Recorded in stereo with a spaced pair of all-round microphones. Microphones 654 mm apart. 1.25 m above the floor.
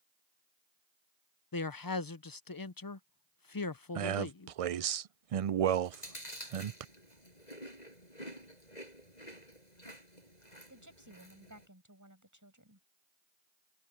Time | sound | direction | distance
1.5 | a man speaking | 35° left (ahead or behind) | ?
4.0 | a man speaking | 60° right (ahead or behind) | ?
5.8 | chewing | 85° left | ?
10.7 | a woman speaking | 25° right (ahead or behind) | ?